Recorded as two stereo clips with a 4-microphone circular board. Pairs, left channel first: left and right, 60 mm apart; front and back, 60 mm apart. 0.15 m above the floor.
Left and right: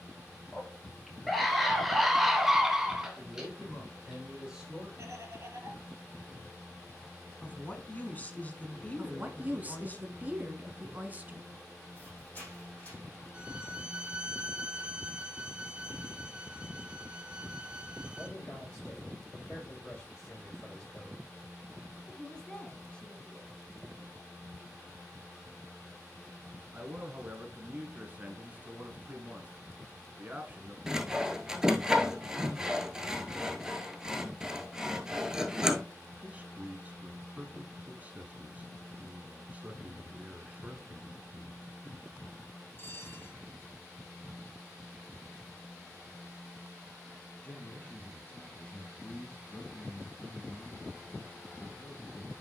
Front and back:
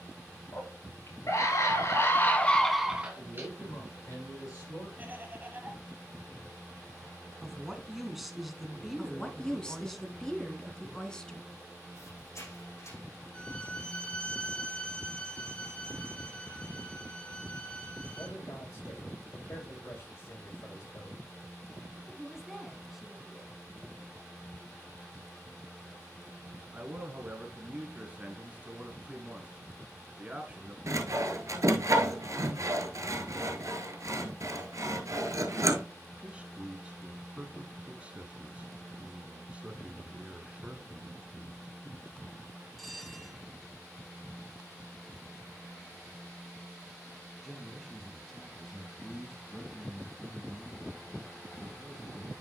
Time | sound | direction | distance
0.5 | a scream | straight ahead | 3.5 m
3.2 | a man speaking | 10° right | 5.5 m
5.0 | laughter | 125° right | 4 m
7.4 | a woman speaking | 95° left | 1.1 m
9.0 | a woman speaking | 65° right | 1.1 m
11.9 | a squeak | 30° left | 5 m
13.3 | a violin | 40° right | 0.8 m
18.2 | a man speaking | 20° left | 5 m
22.1 | a woman speaking | 105° left | 1.0 m
26.7 | a man speaking | 130° right | 1.4 m
30.9 | sawing | 165° right | 0.9 m
36.2 | a man speaking | 130° right | 1.2 m
42.8 | a bell | 85° left | 2 m
47.4 | a man speaking | 80° left | 1.7 m